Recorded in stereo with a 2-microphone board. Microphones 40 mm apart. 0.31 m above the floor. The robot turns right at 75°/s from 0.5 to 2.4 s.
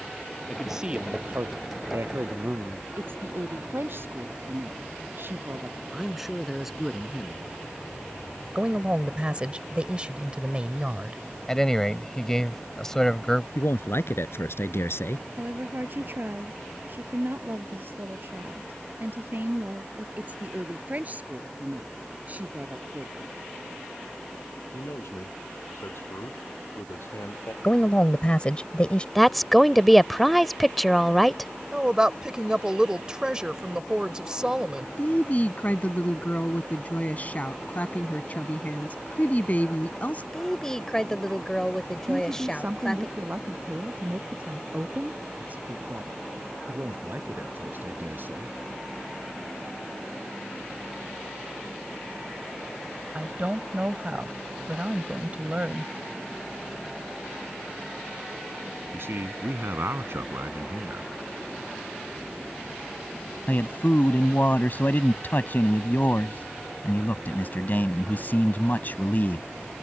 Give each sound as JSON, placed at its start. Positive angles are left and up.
{"t": 0.5, "sound": "a man speaking", "azimuth_deg": 175}
{"t": 3.0, "sound": "a woman speaking", "side_deg": -60}
{"t": 5.9, "sound": "a man speaking", "side_deg": -5}
{"t": 8.6, "sound": "a man speaking", "side_deg": -25}
{"t": 11.5, "sound": "a man speaking", "side_deg": 10}
{"t": 13.6, "sound": "a man speaking", "side_deg": 70}
{"t": 15.4, "sound": "a woman speaking", "side_deg": -50}
{"t": 20.2, "sound": "a woman speaking", "side_deg": -40}
{"t": 24.7, "sound": "a man speaking", "side_deg": 75}
{"t": 27.6, "sound": "a man speaking", "side_deg": 25}
{"t": 29.1, "sound": "a woman speaking", "side_deg": 5}
{"t": 31.7, "sound": "a woman speaking", "side_deg": -20}
{"t": 35.0, "sound": "a woman speaking", "side_deg": 40}
{"t": 40.3, "sound": "a woman speaking", "side_deg": 15}
{"t": 42.1, "sound": "a woman speaking", "side_deg": -35}
{"t": 46.7, "sound": "a man speaking", "side_deg": -50}
{"t": 53.1, "sound": "a woman speaking", "side_deg": -35}
{"t": 58.9, "sound": "a man speaking", "side_deg": -70}
{"t": 63.5, "sound": "a man speaking", "side_deg": 45}